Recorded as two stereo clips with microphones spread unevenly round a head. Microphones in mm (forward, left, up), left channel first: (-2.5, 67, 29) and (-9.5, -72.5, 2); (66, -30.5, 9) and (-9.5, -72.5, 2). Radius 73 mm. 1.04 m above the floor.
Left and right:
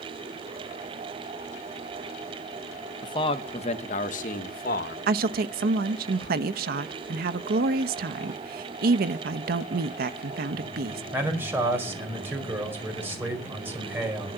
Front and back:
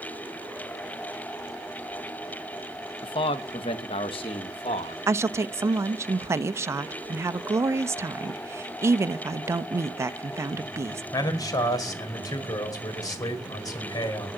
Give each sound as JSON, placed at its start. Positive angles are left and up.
{"t": 3.0, "sound": "a man speaking", "azimuth_deg": 25, "distance_m": 1.4}
{"t": 5.1, "sound": "a woman speaking", "azimuth_deg": -95, "distance_m": 0.9}
{"t": 11.1, "sound": "a man speaking", "azimuth_deg": -15, "distance_m": 5.0}